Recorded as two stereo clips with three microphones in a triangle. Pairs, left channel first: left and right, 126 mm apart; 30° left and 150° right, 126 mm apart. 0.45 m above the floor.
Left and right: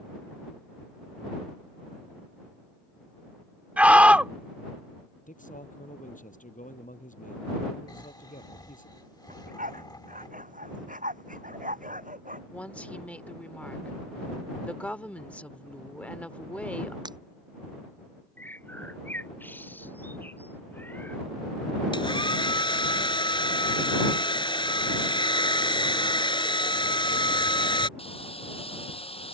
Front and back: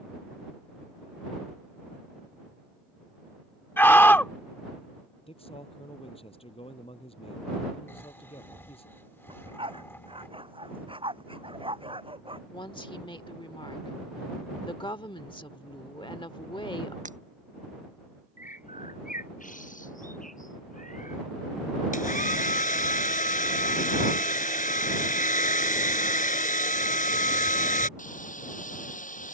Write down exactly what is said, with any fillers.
Dick saw Colonel Winchester going among his men and pulling himself together peaceably. Once he made the remark, "The governments of Lu and of Wei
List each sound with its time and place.
3.8 s a scream: 25° right
5.3 s a man speaking: 75° left
7.9 s snoring: 85° left
9.3 s a dog barking: 100° right
12.5 s a woman speaking: 15° left
17.1 s breaking glass: 145° right
18.4 s a bird: 15° left
21.9 s a hair dryer: 40° left
28.0 s hammering: 45° left